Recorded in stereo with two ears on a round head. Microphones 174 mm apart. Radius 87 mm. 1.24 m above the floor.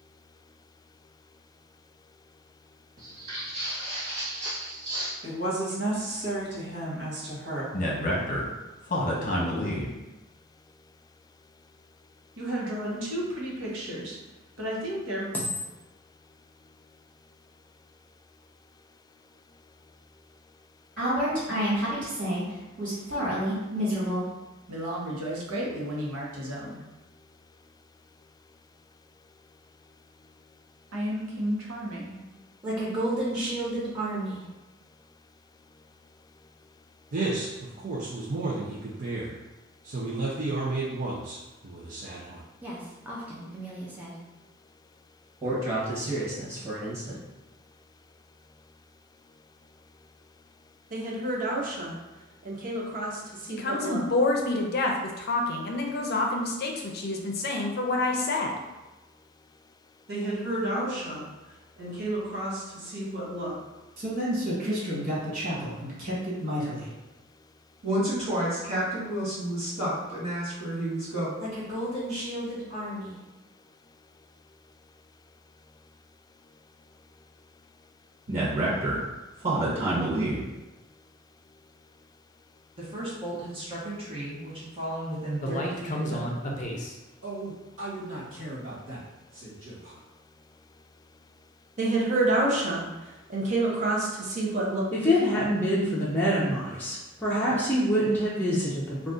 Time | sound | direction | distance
3.0 | footsteps | 25° right (ahead or behind) | 1.4 m
5.2 | a woman speaking | 60° right (ahead or behind) | 1.1 m
7.7 | a man speaking | 40° left (ahead or behind) | 0.8 m
12.4 | a woman speaking | 70° right (ahead or behind) | 1.1 m
15.3 | a dropped coin | 10° left (ahead or behind) | 0.5 m
21.0 | a woman speaking | 55° right (ahead or behind) | 1.8 m
24.7 | a man speaking | 80° right | 1.0 m
30.9 | a woman speaking | 75° right (ahead or behind) | 0.9 m
32.6 | a woman speaking | 20° right (ahead or behind) | 0.7 m
37.1 | a man speaking | 45° right (ahead or behind) | 0.5 m
42.6 | a woman speaking | 10° right (ahead or behind) | 0.5 m
45.4 | a man speaking | 30° right (ahead or behind) | 0.9 m
50.9 | a woman speaking | 45° right (ahead or behind) | 0.7 m
53.5 | a woman speaking | 50° left (ahead or behind) | 0.5 m
60.1 | a woman speaking | 55° right (ahead or behind) | 1.8 m
64.0 | a man speaking | 50° right (ahead or behind) | 1.5 m
67.8 | a woman speaking | 30° right (ahead or behind) | 1.5 m
71.4 | a woman speaking | 45° right (ahead or behind) | 1.6 m
78.3 | a man speaking | 35° right (ahead or behind) | 0.8 m
82.8 | a woman speaking | 30° right (ahead or behind) | 0.8 m
85.4 | a man speaking | 40° left (ahead or behind) | 0.6 m
87.2 | a man speaking | 70° right (ahead or behind) | 1.5 m
91.8 | a woman speaking | 40° right (ahead or behind) | 0.7 m
94.9 | a woman speaking | 10° left (ahead or behind) | 0.5 m